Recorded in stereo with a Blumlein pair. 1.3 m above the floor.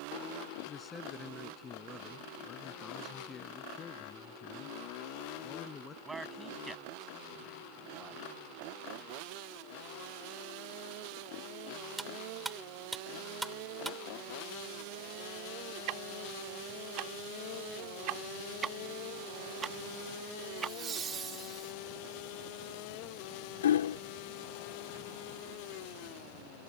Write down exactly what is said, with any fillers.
It was said that in nineteen eleven, eleven thousand deer were killed in Montana, all in the wet... Where can you get it?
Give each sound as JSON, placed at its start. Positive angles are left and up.
{"t": 0.7, "sound": "a man speaking", "azimuth_deg": 20}
{"t": 6.0, "sound": "a man speaking", "azimuth_deg": -10}
{"t": 12.0, "sound": "cutlery clinking", "azimuth_deg": -10}
{"t": 15.9, "sound": "ticking", "azimuth_deg": -40}
{"t": 18.6, "sound": "ticking", "azimuth_deg": -25}
{"t": 20.6, "sound": "laughter", "azimuth_deg": -25}
{"t": 23.6, "sound": "hammering", "azimuth_deg": 65}